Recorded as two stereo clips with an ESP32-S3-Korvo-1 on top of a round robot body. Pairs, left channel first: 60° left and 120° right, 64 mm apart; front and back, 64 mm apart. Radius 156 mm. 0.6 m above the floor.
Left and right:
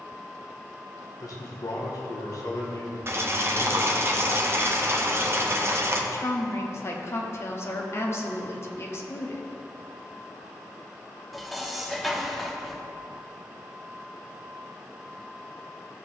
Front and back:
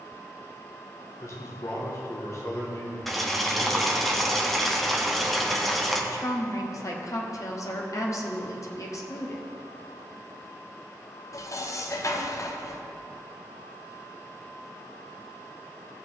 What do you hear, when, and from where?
1.2 s a man speaking: 40° left, 1.7 m
3.1 s boiling: 90° right, 1.4 m
6.1 s a woman speaking: 20° left, 1.6 m
11.3 s dishes clattering: 30° right, 0.9 m